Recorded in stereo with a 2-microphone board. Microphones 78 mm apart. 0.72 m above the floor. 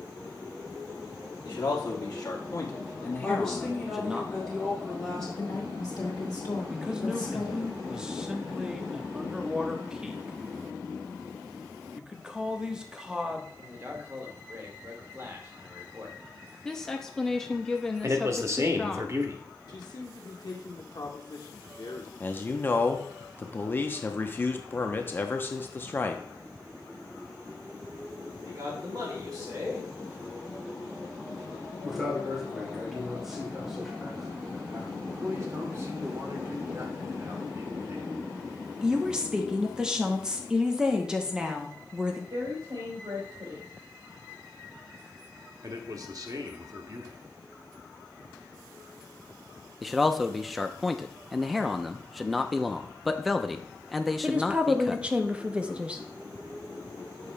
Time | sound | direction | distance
1.4 | a man speaking | 60° left (ahead or behind) | 1.5 m
3.2 | a woman speaking | 10° left (ahead or behind) | 4 m
5.4 | a woman speaking | 55° left (ahead or behind) | 2.0 m
6.7 | a man speaking | 10° right (ahead or behind) | 0.9 m
13.6 | a man speaking | 35° right (ahead or behind) | 1.3 m
16.6 | a woman speaking | 5° left (ahead or behind) | 0.5 m
18.0 | a man speaking | 40° right (ahead or behind) | 0.9 m
19.7 | a man speaking | 60° left (ahead or behind) | 1.3 m
22.2 | a man speaking | 25° left (ahead or behind) | 0.6 m
28.4 | a man speaking | 50° right (ahead or behind) | 2.5 m
31.8 | a man speaking | 5° right (ahead or behind) | 2.5 m
35.0 | a man speaking | 40° right (ahead or behind) | 1.7 m
38.8 | a woman speaking | 10° right (ahead or behind) | 0.8 m
42.3 | a woman speaking | 75° right (ahead or behind) | 3.5 m
45.6 | a man speaking | 50° right (ahead or behind) | 1.0 m
49.8 | a man speaking | centre (ahead or behind) | 0.5 m
54.2 | a woman speaking | 15° right (ahead or behind) | 0.6 m